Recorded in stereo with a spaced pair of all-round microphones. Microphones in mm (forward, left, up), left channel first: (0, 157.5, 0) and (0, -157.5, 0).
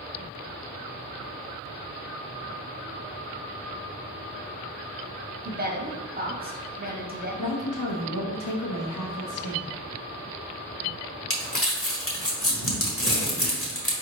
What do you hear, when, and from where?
5.5 s a woman speaking: 30° right (ahead or behind), 0.6 m
7.4 s a woman speaking: 80° left, 1.0 m
11.3 s crumpling: 45° left (ahead or behind), 1.0 m